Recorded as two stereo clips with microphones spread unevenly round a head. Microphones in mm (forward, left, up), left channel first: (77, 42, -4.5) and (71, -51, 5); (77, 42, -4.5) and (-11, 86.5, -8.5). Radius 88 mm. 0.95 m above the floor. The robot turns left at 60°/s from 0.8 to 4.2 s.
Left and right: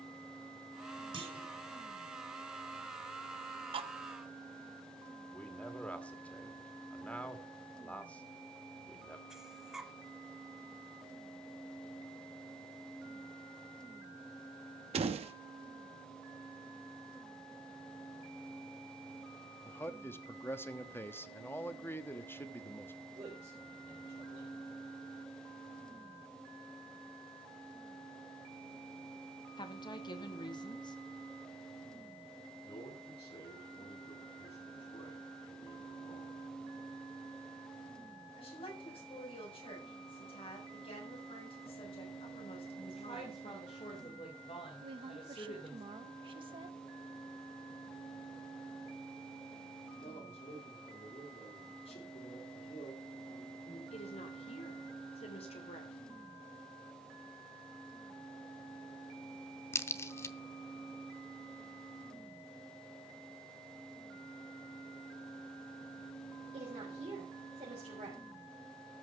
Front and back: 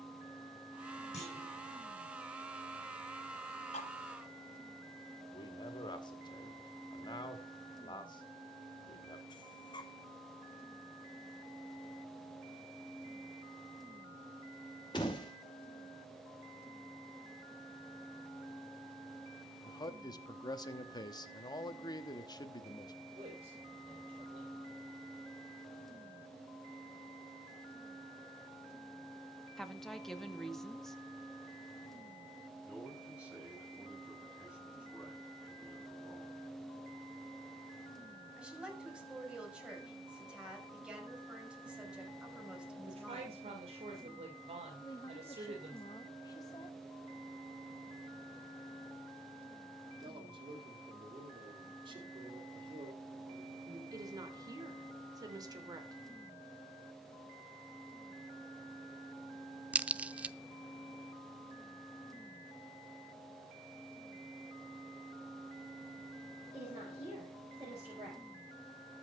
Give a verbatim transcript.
We never ascertained, and now, alas, we never. The hut is progressing apace, and all agree that it should be the most place. Haven't I given reasons? No one can say that one interpretation is right and the other wrong. I should like to explore the old church, said Tad, again referring to the subject uppermost in his mind. The tribes around the shores of Lake Vaughan had asserted themselves. Tomorrow, she said. Bella was waiting for the little lady to chip away up the hill. It is not here, said Mister Brett. It is not here, said Mister Brett.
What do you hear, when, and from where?
1.1 s a clunk: 70° right, 5 m; by 1.5 s 95° right, 5 m
3.7 s cutlery clinking: 70° right, 0.8 m; by 3.9 s 80° right, 0.8 m
5.3 s a man speaking: 15° left, 2.5 m
9.3 s breathing: 5° right, 1.1 m
14.9 s a door slam: 95° right, 1.0 m
19.6 s a man speaking: 20° left, 1.3 m
23.1 s a man speaking: 150° right, 4 m
29.6 s a woman speaking: 60° left, 1.7 m
32.6 s a man speaking: 75° left, 6 m
38.4 s a woman speaking: 75° left, 5.5 m
42.9 s a woman speaking: 140° left, 2.5 m
44.8 s a woman speaking: 90° right, 1.2 m
50.0 s a man speaking: 115° left, 4 m
53.9 s a woman speaking: 100° left, 3 m
59.7 s a crack: 95° left, 0.5 m
66.5 s a woman speaking: 135° right, 4 m